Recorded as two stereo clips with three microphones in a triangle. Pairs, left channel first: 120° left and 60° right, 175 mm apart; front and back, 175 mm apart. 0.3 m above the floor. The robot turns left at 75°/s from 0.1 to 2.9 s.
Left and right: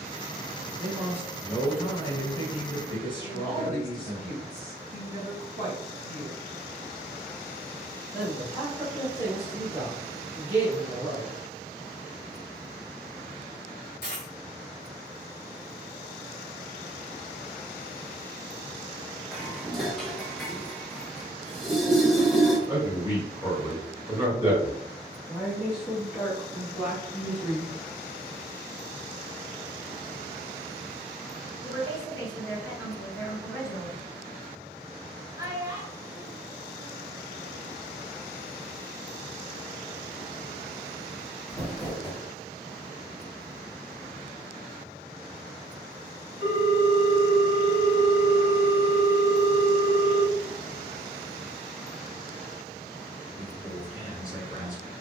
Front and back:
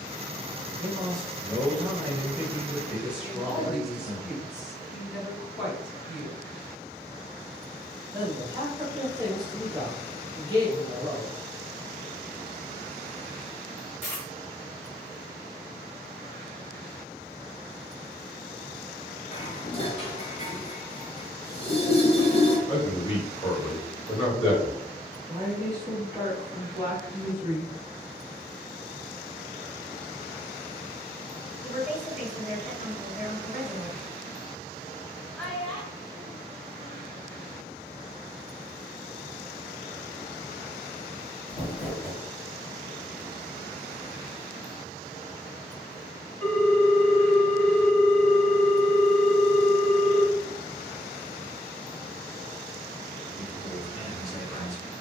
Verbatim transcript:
He lost no time in picking the biggest strawberry he found. He never quite healed. Then the half couple of things to be done. He gave him a load. I've been weak, partly, but not that way. Why are they so dark and black and misery? We were face to face with their pet uncle, their Uncle Reginald. Oh, yeah?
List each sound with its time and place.
0.8 s a man speaking: 100° right, 0.9 m; by 4.2 s 105° left, 0.9 m
3.2 s a woman speaking: 95° left, 1.7 m
8.1 s a man speaking: 155° left, 0.9 m
14.0 s a dropped coin: 100° left, 1.4 m
19.3 s dishes clattering: 30° left, 0.7 m
22.7 s a man speaking: 5° right, 1.4 m
25.3 s a woman speaking: 110° left, 1.9 m
31.6 s a woman speaking: 20° left, 1.9 m
35.4 s a child speaking: 80° right, 0.7 m
41.5 s crumpling: 40° left, 1.6 m
46.4 s a ringtone: 70° right, 0.8 m
53.3 s a man speaking: 140° left, 1.6 m